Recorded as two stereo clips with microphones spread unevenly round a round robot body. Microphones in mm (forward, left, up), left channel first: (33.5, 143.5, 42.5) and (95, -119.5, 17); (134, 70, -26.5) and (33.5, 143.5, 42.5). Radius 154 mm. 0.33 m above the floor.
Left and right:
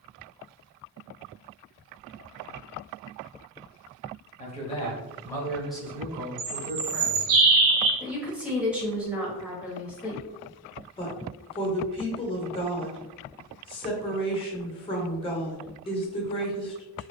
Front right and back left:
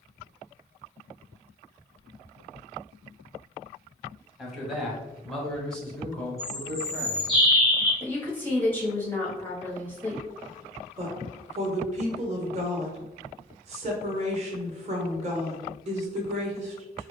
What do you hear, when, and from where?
4.4 s a man speaking: 35° left, 1.6 m; by 7.4 s 75° right, 1.2 m
6.4 s a bird: 120° right, 0.7 m
8.0 s a woman speaking: 5° left, 1.3 m
11.0 s a woman speaking: 145° left, 0.8 m